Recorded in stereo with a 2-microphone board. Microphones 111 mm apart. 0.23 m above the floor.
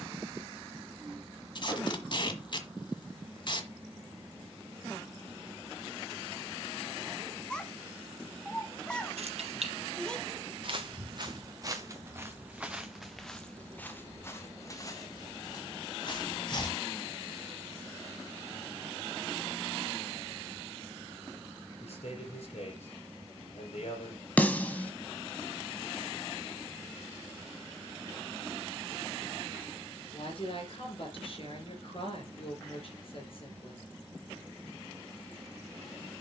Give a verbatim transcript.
Stated his case, and the other why did I come but to share in your crime, the old merchant said simply.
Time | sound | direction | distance
1.6 | tape being pulled | 45° left (ahead or behind) | 1.4 m
7.5 | a child speaking | 10° left (ahead or behind) | 1.2 m
9.2 | keys jangling | 70° right (ahead or behind) | 2 m
10.6 | footsteps | 50° right (ahead or behind) | 1.8 m
16.5 | chopping | 45° left (ahead or behind) | 2 m
21.8 | a man speaking | 70° left (ahead or behind) | 4 m
24.4 | a snare drum | 15° left (ahead or behind) | 1.4 m
30.1 | a woman speaking | 55° left (ahead or behind) | 4 m